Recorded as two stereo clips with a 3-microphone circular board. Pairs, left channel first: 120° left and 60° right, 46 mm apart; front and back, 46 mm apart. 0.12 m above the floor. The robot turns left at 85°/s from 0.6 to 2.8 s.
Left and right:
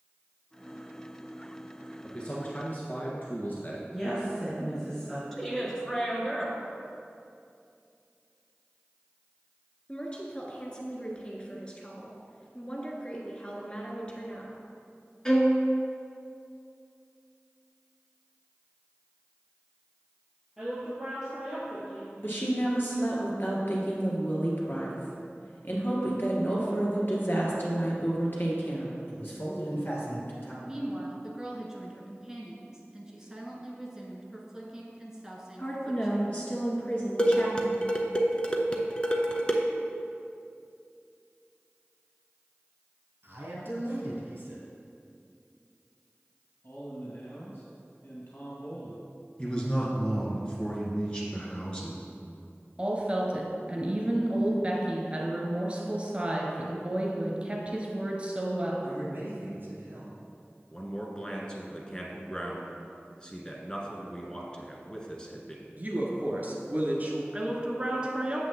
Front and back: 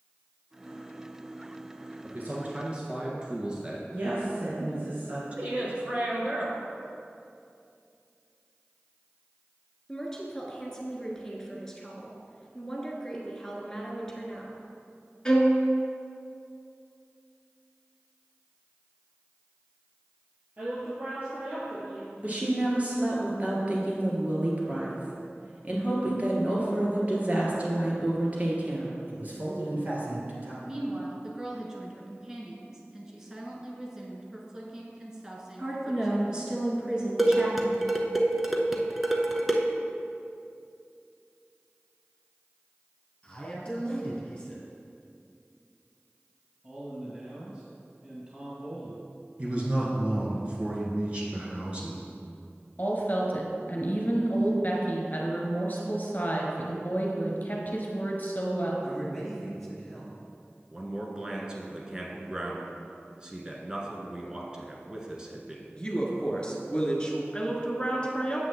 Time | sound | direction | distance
2.0 | a man speaking | 175° right | 1.5 m
3.9 | a woman speaking | 170° right | 2.5 m
5.3 | a woman speaking | 170° right | 1.7 m
9.9 | a woman speaking | 70° left | 1.4 m
15.2 | a violin | 60° left | 1.3 m
20.6 | a woman speaking | 140° right | 2.5 m
22.2 | a woman speaking | 130° left | 2.0 m
29.1 | a man speaking | 145° left | 2.5 m
30.6 | a woman speaking | 120° right | 1.2 m
35.6 | a woman speaking | 125° left | 1.9 m
37.2 | dishes clattering | 100° left | 0.8 m
43.2 | a man speaking | 65° right | 3 m
46.6 | a man speaking | 115° left | 2 m
49.4 | a man speaking | 155° left | 1.8 m
52.8 | a woman speaking | 10° right | 1.4 m
58.8 | a man speaking | 90° right | 3 m
60.7 | a man speaking | 145° left | 1.1 m
65.8 | a woman speaking | 55° right | 1.3 m
67.3 | a woman speaking | 30° right | 1.2 m